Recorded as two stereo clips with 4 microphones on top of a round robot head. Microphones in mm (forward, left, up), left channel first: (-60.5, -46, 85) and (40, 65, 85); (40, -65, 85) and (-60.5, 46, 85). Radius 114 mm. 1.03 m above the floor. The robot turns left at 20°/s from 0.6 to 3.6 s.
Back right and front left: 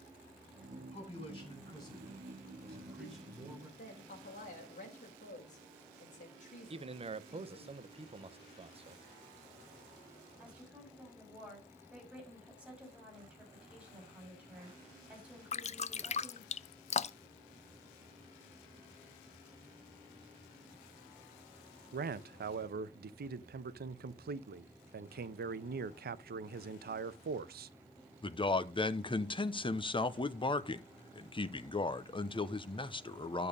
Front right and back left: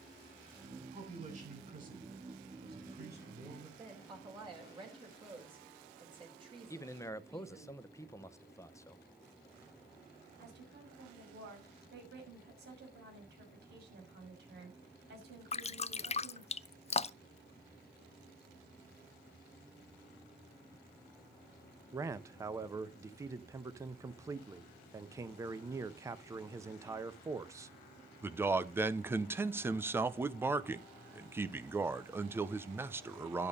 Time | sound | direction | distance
0.9 | a man speaking | straight behind | 9 m
3.8 | a woman speaking | 170° right | 4.5 m
6.7 | a man speaking | 15° left | 0.9 m
10.4 | a woman speaking | 130° left | 5.5 m
15.5 | dripping | 90° right | 0.5 m
21.9 | a man speaking | 60° left | 0.7 m
28.2 | a man speaking | 160° right | 0.9 m